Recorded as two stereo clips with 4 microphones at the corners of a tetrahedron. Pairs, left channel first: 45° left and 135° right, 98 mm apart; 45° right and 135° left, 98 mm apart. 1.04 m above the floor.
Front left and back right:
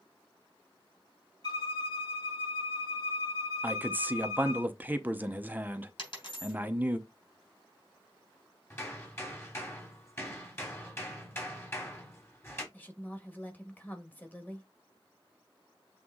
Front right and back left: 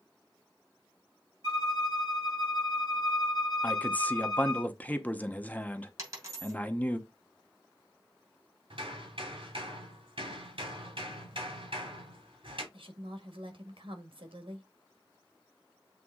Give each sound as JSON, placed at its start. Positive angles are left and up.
{"t": 1.4, "sound": "a violin", "azimuth_deg": 85, "distance_m": 4.0}
{"t": 3.6, "sound": "a man speaking", "azimuth_deg": -90, "distance_m": 0.8}
{"t": 6.0, "sound": "a dropped coin", "azimuth_deg": 80, "distance_m": 5.5}
{"t": 8.7, "sound": "hammering", "azimuth_deg": 110, "distance_m": 3.0}
{"t": 12.7, "sound": "a woman speaking", "azimuth_deg": 115, "distance_m": 1.9}